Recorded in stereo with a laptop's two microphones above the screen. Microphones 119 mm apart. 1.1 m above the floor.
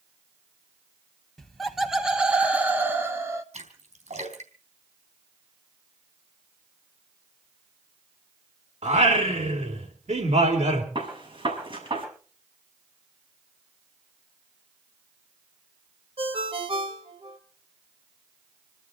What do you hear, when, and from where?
1.4 s laughter: centre (ahead or behind), 2.5 m; by 3.4 s 25° right (ahead or behind), 2.5 m
3.5 s a splash: 80° right, 3.5 m
8.8 s singing: 70° right (ahead or behind), 4 m
10.9 s a gunshot: 45° right (ahead or behind), 6 m
16.2 s a ringtone: 50° right (ahead or behind), 2 m